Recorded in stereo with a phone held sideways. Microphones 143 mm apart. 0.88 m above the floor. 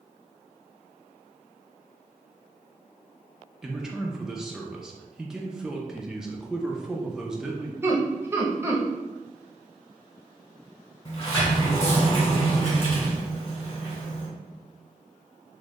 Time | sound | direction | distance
3.6 | a man speaking | 5° right (ahead or behind) | 0.6 m
7.8 | laughter | 15° right (ahead or behind) | 0.8 m
11.1 | a sliding door | 40° left (ahead or behind) | 1.5 m